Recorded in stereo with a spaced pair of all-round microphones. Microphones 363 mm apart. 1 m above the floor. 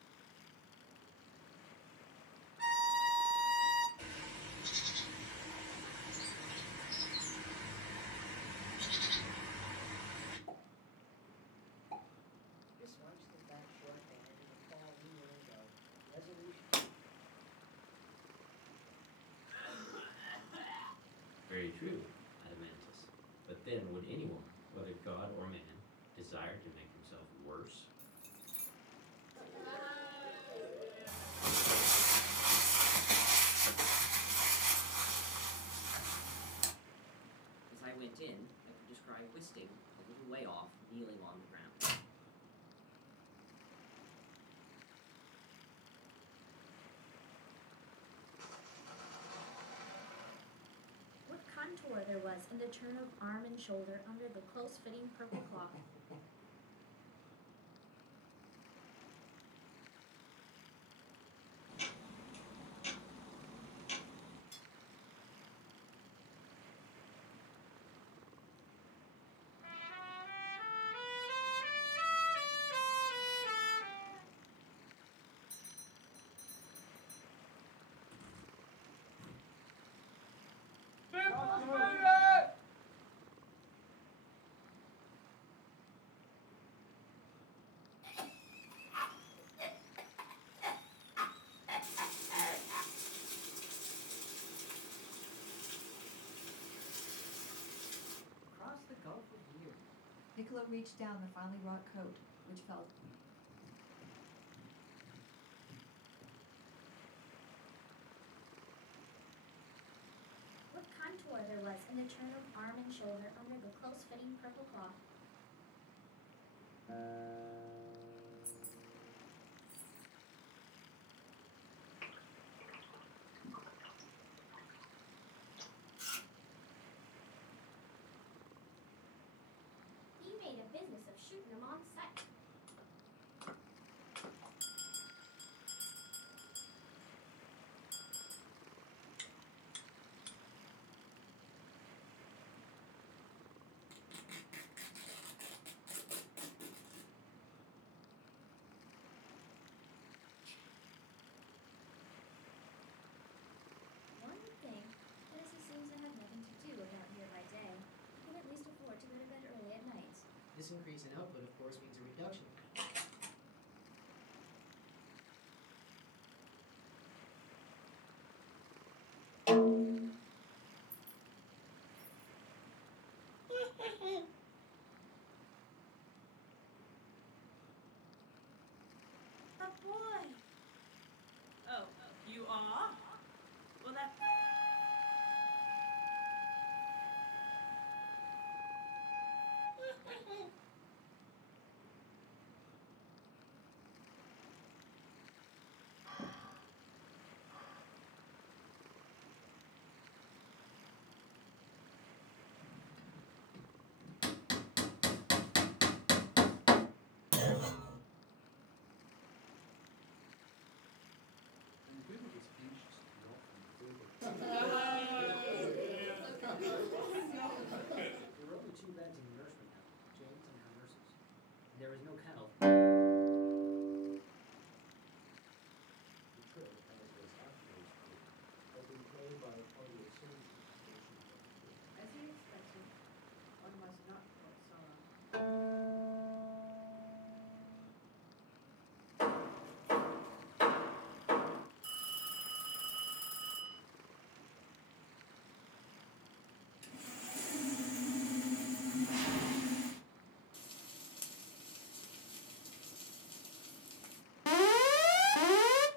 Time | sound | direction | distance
2.6 | a violin | 30° left (ahead or behind) | 1.5 m
4.0 | a bird | 30° left (ahead or behind) | 2.5 m
10.5 | a pop | 45° left (ahead or behind) | 1.2 m
12.8 | a man speaking | 20° left (ahead or behind) | 1.9 m
16.7 | breaking glass | 25° right (ahead or behind) | 0.8 m
19.4 | a cough | 70° left (ahead or behind) | 1.7 m
21.5 | a man speaking | 45° left (ahead or behind) | 2 m
28.0 | keys jangling | 45° right (ahead or behind) | 0.7 m
29.4 | laughter | 10° left (ahead or behind) | 1.4 m
31.1 | crumpling | 60° right (ahead or behind) | 0.5 m
37.7 | a man speaking | 40° left (ahead or behind) | 0.9 m
41.8 | a crack | 20° left (ahead or behind) | 1.5 m
48.4 | sawing | 40° left (ahead or behind) | 1.0 m
51.3 | a woman speaking | 40° right (ahead or behind) | 0.5 m
55.3 | a cough | 35° left (ahead or behind) | 1.1 m
61.7 | ticking | 20° left (ahead or behind) | 0.5 m
64.5 | cutlery clinking | 15° left (ahead or behind) | 0.8 m
69.6 | a trumpet | 20° right (ahead or behind) | 1.3 m
75.5 | a bell | 30° left (ahead or behind) | 2 m
77.9 | a zipper | 50° left (ahead or behind) | 2 m
81.1 | a shout | centre (ahead or behind) | 1.1 m
88.0 | a cough | 10° left (ahead or behind) | 1.2 m
91.8 | frying | 55° left (ahead or behind) | 1.9 m
98.4 | a man speaking | 70° left (ahead or behind) | 2 m
100.4 | a woman speaking | 60° left (ahead or behind) | 1.1 m
103.0 | tapping | 10° right (ahead or behind) | 1.5 m
110.7 | a woman speaking | 35° left (ahead or behind) | 1.2 m
116.9 | a guitar | 5° left (ahead or behind) | 1.4 m
118.4 | keys jangling | 45° right (ahead or behind) | 1.3 m
122.0 | a gasp | 45° left (ahead or behind) | 1.7 m
126.0 | chewing | 30° left (ahead or behind) | 2.5 m
130.2 | a woman speaking | 40° right (ahead or behind) | 1.1 m
132.2 | chopping | 60° left (ahead or behind) | 1.5 m
134.6 | a bell | 5° right (ahead or behind) | 1.3 m
139.2 | chewing | 5° right (ahead or behind) | 0.8 m
143.9 | tearing paper | 5° right (ahead or behind) | 0.8 m
150.4 | whispering | 60° left (ahead or behind) | 0.8 m
154.2 | a woman speaking | 25° left (ahead or behind) | 0.8 m
160.5 | a man speaking | 60° left (ahead or behind) | 1.5 m
162.6 | tearing paper | 20° right (ahead or behind) | 0.6 m
169.5 | a snare drum | 20° left (ahead or behind) | 1.0 m
170.9 | keys jangling | 40° right (ahead or behind) | 0.8 m
173.5 | laughter | 20° right (ahead or behind) | 0.6 m
179.6 | laughter | 35° right (ahead or behind) | 0.6 m
184.2 | a flute | 60° left (ahead or behind) | 1.8 m
189.8 | laughter | 30° left (ahead or behind) | 1.5 m
196.1 | breathing | 10° right (ahead or behind) | 0.5 m
202.6 | cutlery clinking | 20° left (ahead or behind) | 0.9 m
204.2 | hammering | 15° left (ahead or behind) | 0.8 m
207.3 | a clunk | 45° right (ahead or behind) | 0.5 m
211.9 | a man speaking | 50° left (ahead or behind) | 1.8 m
214.2 | laughter | 20° right (ahead or behind) | 0.9 m
218.4 | a man speaking | centre (ahead or behind) | 1.6 m
222.6 | a guitar | 5° right (ahead or behind) | 0.5 m
226.3 | a man speaking | 15° left (ahead or behind) | 1.6 m
231.9 | a woman speaking | 25° left (ahead or behind) | 1.5 m
235.3 | a guitar | 40° right (ahead or behind) | 1.1 m
239.2 | hammering | 20° left (ahead or behind) | 1.3 m
241.8 | a phone ringing | 15° right (ahead or behind) | 1.2 m
246.8 | sawing | 45° left (ahead or behind) | 2 m
248.9 | a whoosh | 80° right | 0.6 m
250.5 | frying | 15° left (ahead or behind) | 0.6 m
254.5 | an alarm | 70° left (ahead or behind) | 0.6 m